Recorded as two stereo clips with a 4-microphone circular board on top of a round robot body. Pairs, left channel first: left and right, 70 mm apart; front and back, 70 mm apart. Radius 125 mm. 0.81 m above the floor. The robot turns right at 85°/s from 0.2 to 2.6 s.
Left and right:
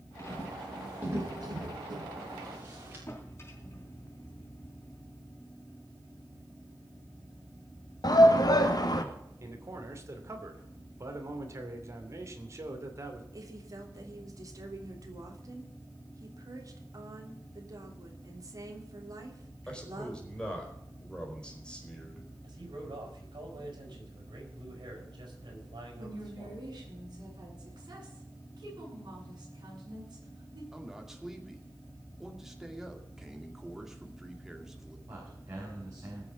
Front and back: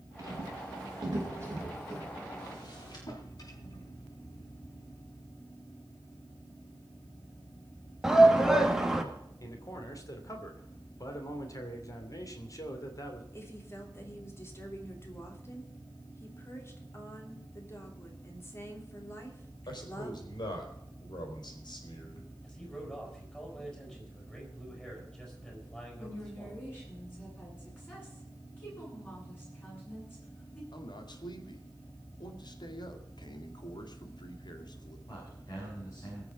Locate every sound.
0.2 s footsteps: 135° left, 6 m; by 3.0 s 35° right, 7 m
3.1 s a drawer: 35° left, 4.5 m
8.0 s a shout: 100° left, 2 m
9.4 s a man speaking: 40° right, 2.5 m
13.3 s a woman speaking: 50° right, 3 m
19.7 s a man speaking: 15° left, 4.5 m
22.4 s a man speaking: 75° right, 6 m
26.0 s a woman speaking: 60° right, 8.5 m
30.7 s a man speaking: 5° right, 2 m
35.1 s a man speaking: 45° right, 6 m